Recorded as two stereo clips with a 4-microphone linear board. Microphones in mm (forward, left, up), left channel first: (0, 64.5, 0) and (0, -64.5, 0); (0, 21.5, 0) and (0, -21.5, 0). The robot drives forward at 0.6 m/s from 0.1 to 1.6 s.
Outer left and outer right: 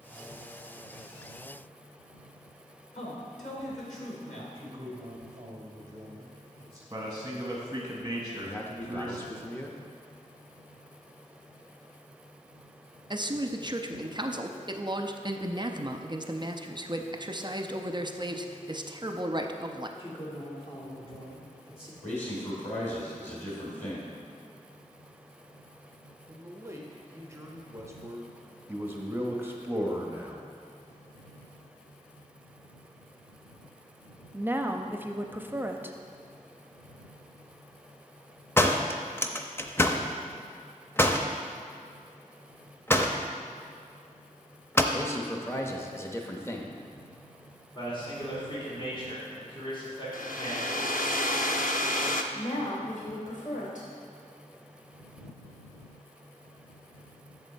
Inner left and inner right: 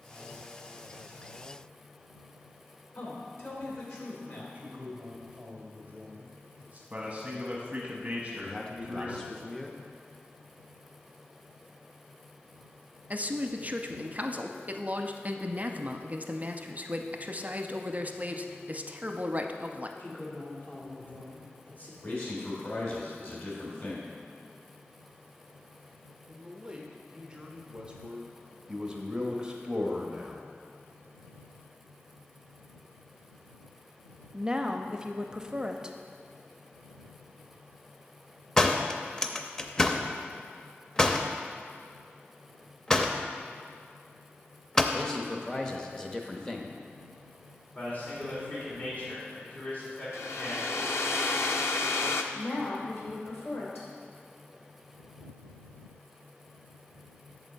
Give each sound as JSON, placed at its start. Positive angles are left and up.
{"t": 3.0, "sound": "a man speaking", "side_deg": 65, "distance_m": 2.5}
{"t": 4.5, "sound": "a man speaking", "side_deg": -30, "distance_m": 2.5}
{"t": 6.9, "sound": "a man speaking", "side_deg": -25, "distance_m": 0.9}
{"t": 8.4, "sound": "a man speaking", "side_deg": 15, "distance_m": 0.7}
{"t": 13.1, "sound": "a man speaking", "side_deg": -35, "distance_m": 0.5}
{"t": 20.0, "sound": "a man speaking", "side_deg": 40, "distance_m": 1.9}
{"t": 22.0, "sound": "a man speaking", "side_deg": 60, "distance_m": 3.0}
{"t": 26.3, "sound": "a man speaking", "side_deg": -20, "distance_m": 0.7}
{"t": 28.7, "sound": "a man speaking", "side_deg": -15, "distance_m": 0.9}
{"t": 34.3, "sound": "a woman speaking", "side_deg": -15, "distance_m": 0.5}
{"t": 38.6, "sound": "a door slam", "side_deg": 15, "distance_m": 0.5}
{"t": 44.9, "sound": "a man speaking", "side_deg": 20, "distance_m": 0.8}
{"t": 47.8, "sound": "a man speaking", "side_deg": 35, "distance_m": 2.5}
{"t": 50.1, "sound": "a hair dryer", "side_deg": 80, "distance_m": 0.5}
{"t": 52.3, "sound": "a woman speaking", "side_deg": 70, "distance_m": 2.5}